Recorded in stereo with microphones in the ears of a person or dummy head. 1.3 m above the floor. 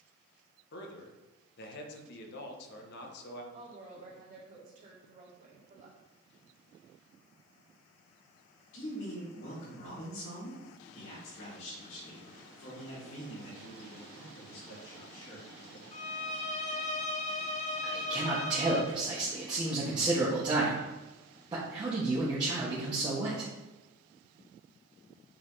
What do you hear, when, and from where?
0.7 s a man speaking: 60° left (ahead or behind), 1.1 m
3.5 s a woman speaking: 40° right (ahead or behind), 1.5 m
8.7 s a man speaking: 80° left, 3 m
14.1 s a man speaking: 75° left (ahead or behind), 3 m
15.9 s a violin: 40° left (ahead or behind), 0.8 m
17.8 s a man speaking: 20° right (ahead or behind), 1.4 m